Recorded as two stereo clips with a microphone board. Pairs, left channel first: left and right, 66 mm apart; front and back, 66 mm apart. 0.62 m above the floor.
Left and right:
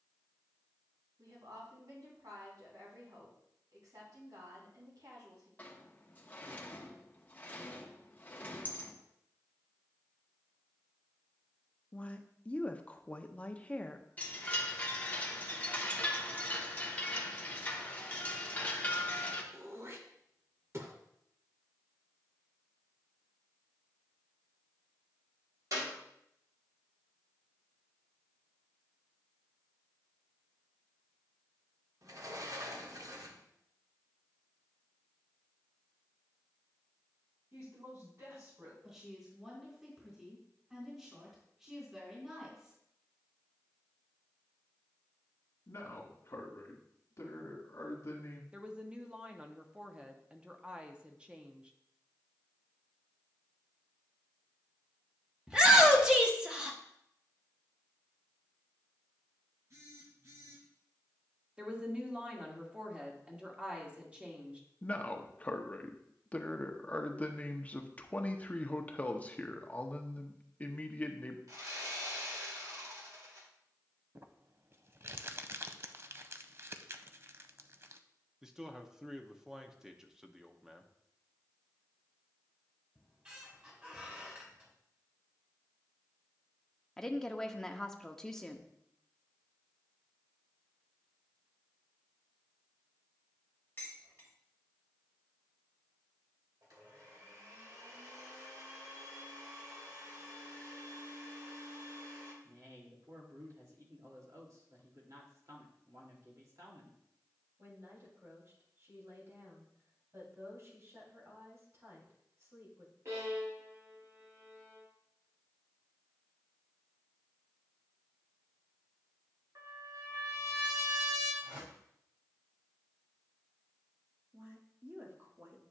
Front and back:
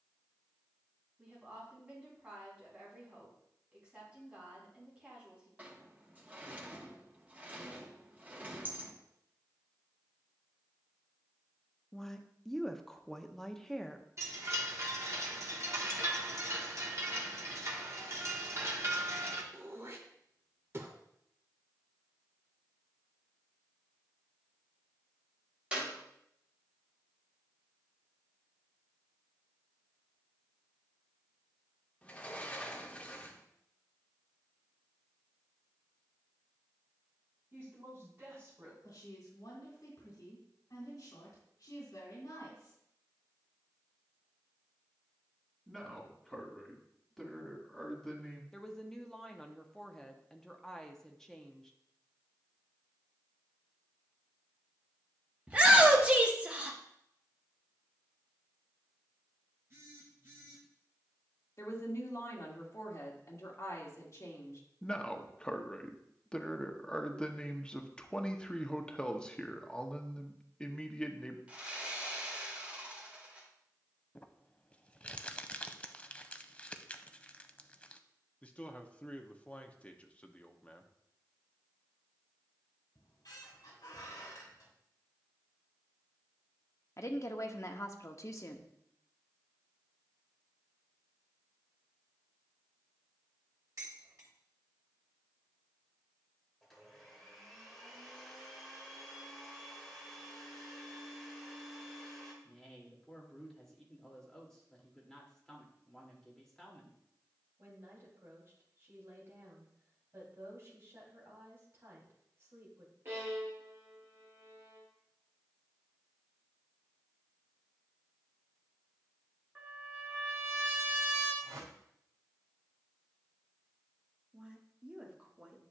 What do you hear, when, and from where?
1.2 s a woman speaking: 105° right, 5 m
5.6 s a sliding door: 135° left, 1.0 m
11.9 s a woman speaking: 70° left, 0.6 m
14.2 s a chime: 150° left, 1.2 m
19.5 s throat clearing: 130° right, 1.0 m
25.7 s a clap: 105° right, 3 m
32.0 s a sliding door: 70° right, 0.9 m
37.5 s a woman speaking: 130° right, 4.5 m
38.8 s a woman speaking: 15° right, 3 m
45.7 s a man speaking: 85° left, 1.5 m
48.5 s a woman speaking: 65° right, 0.8 m
55.5 s a shout: 140° right, 1.1 m
59.7 s a phone buzzing: 130° right, 2.5 m
61.6 s a woman speaking: 20° right, 1.7 m
64.8 s a man speaking: 55° left, 0.7 m
71.5 s sawing: 110° right, 2.0 m
74.2 s crumpling: 65° right, 0.5 m
78.4 s a man speaking: 20° right, 0.7 m
83.0 s a squeak: 20° right, 2.5 m
87.0 s a woman speaking: 10° left, 0.8 m
93.8 s dishes clattering: 150° left, 2 m
96.6 s a blender: 85° right, 2 m
102.4 s a man speaking: 80° right, 2.5 m
107.6 s a woman speaking: 135° right, 3 m
113.0 s a violin: 130° right, 4 m
119.5 s a trumpet: 115° right, 4.5 m
121.4 s a whoosh: 155° right, 4.5 m
124.3 s a woman speaking: 115° right, 1.4 m